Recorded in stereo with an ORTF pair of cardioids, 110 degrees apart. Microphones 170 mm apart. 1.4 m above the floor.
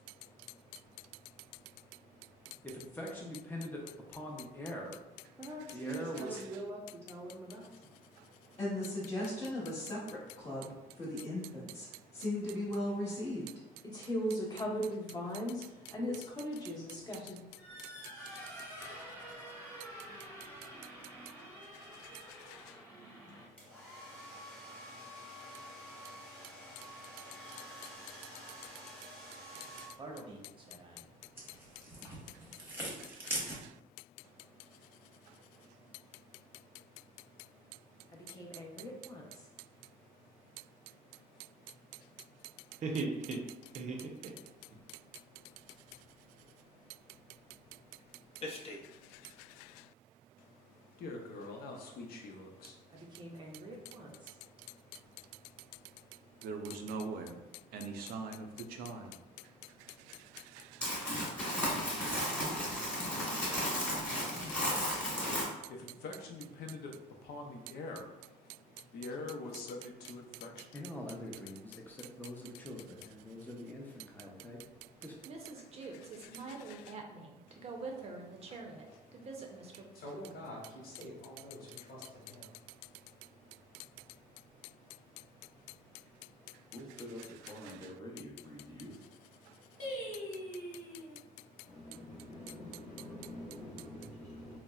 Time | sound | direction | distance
2.6 | a man speaking | 10° left | 0.6 m
5.4 | a woman speaking | 15° right | 0.6 m
8.6 | a woman speaking | 35° left | 1.1 m
13.8 | a woman speaking | 25° left | 0.9 m
17.6 | a squeak | 15° left | 1.2 m
23.6 | a hair dryer | 10° left | 1.4 m
30.0 | a man speaking | 30° right | 0.7 m
31.4 | tearing paper | 15° right | 0.9 m
38.1 | a woman speaking | 20° left | 0.6 m
42.8 | laughter | 45° right | 0.6 m
48.4 | a man speaking | 35° left | 0.6 m
51.0 | a man speaking | 65° left | 0.6 m
52.9 | a woman speaking | 25° right | 0.5 m
56.4 | a man speaking | 65° right | 0.5 m
60.8 | crumpling | 5° left | 1.4 m
65.7 | a man speaking | 70° left | 0.6 m
70.7 | a man speaking | 10° left | 0.6 m
75.2 | a woman speaking | 40° right | 0.6 m
80.0 | a man speaking | 65° left | 1.2 m
86.7 | a man speaking | 25° left | 0.7 m
89.8 | singing | 65° left | 1.2 m
91.7 | a sliding door | 45° left | 0.7 m